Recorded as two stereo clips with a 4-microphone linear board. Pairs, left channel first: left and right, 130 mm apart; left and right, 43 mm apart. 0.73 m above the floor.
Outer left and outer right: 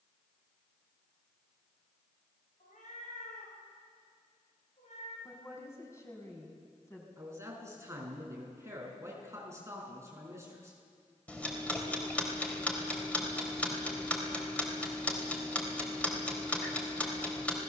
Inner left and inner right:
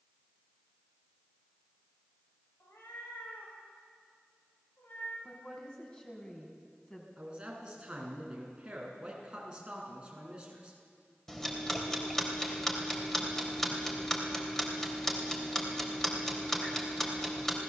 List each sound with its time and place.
2.6 s a cat meowing: 75° left (ahead or behind), 9 m; by 5.1 s 60° left (ahead or behind), 11.5 m
5.2 s a woman speaking: 20° left (ahead or behind), 5 m
7.2 s a man speaking: 20° right (ahead or behind), 6.5 m
11.3 s ticking: 10° left (ahead or behind), 3.5 m